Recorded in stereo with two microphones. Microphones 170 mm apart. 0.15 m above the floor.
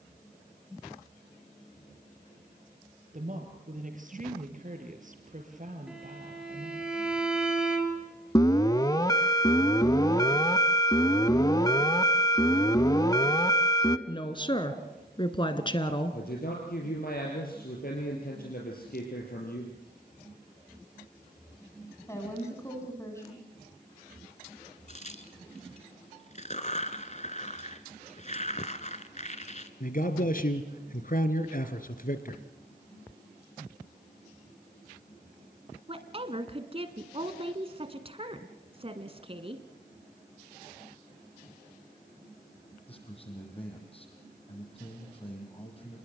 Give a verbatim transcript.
The monk, with an extremely courteous, profound bow, "No, sir," replied the chattel. "I did not give you my address with any intention of escaping from you." By whimsical diversion. May God bless you and crown your efforts with victory. "Whatever could give the old lady such a turn?" said Miss Katy. This was in advance, and the plane playing alternate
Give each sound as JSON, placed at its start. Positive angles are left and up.
{"t": 3.1, "sound": "a woman speaking", "side_deg": -50, "distance_m": 3.5}
{"t": 5.9, "sound": "a violin", "side_deg": -5, "distance_m": 3.5}
{"t": 8.3, "sound": "an alarm", "side_deg": 25, "distance_m": 0.8}
{"t": 14.1, "sound": "a woman speaking", "side_deg": 30, "distance_m": 1.5}
{"t": 16.1, "sound": "a man speaking", "side_deg": 65, "distance_m": 3.5}
{"t": 22.1, "sound": "a woman speaking", "side_deg": 15, "distance_m": 6.5}
{"t": 24.9, "sound": "a crack", "side_deg": 45, "distance_m": 1.1}
{"t": 29.8, "sound": "a man speaking", "side_deg": 55, "distance_m": 2.0}
{"t": 35.9, "sound": "a woman speaking", "side_deg": -35, "distance_m": 1.4}
{"t": 42.9, "sound": "a man speaking", "side_deg": 35, "distance_m": 6.0}